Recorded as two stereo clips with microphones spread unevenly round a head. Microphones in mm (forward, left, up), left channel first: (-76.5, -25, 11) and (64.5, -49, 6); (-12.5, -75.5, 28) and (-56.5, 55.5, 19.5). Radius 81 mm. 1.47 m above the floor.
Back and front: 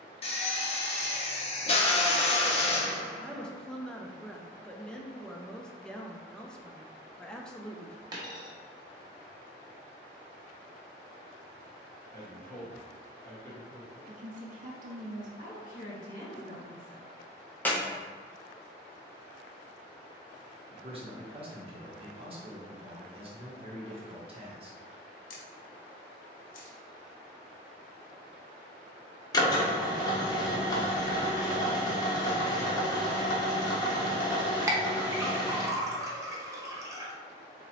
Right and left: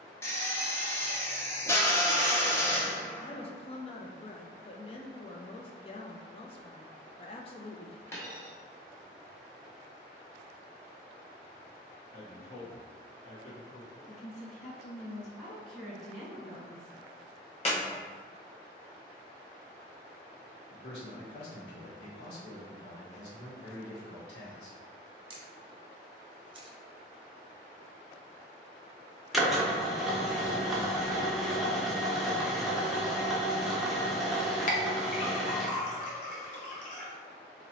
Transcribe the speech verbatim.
I was plumb out of breath, but men who are most gallant elsewhere are absolutely fine. I've been told I should approve. I can see Captain Nemo's bike here at the end of the officer. A person unaccustomed to it, a possible opponent has no very difficult task.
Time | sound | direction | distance
0.2 | a drill | 145° right | 0.9 m
3.2 | a woman speaking | 110° right | 0.6 m
8.1 | a dropped coin | 30° right | 0.8 m
12.1 | a man speaking | 110° right | 1.9 m
14.1 | a woman speaking | 35° right | 0.5 m
15.4 | a woman speaking | 160° right | 2.0 m
17.6 | a clap | 115° right | 1.1 m
20.7 | a man speaking | 60° right | 1.5 m
25.3 | a camera shutter | 160° left | 0.8 m
29.3 | a drill | 155° right | 0.9 m
34.7 | a clink | 75° right | 0.9 m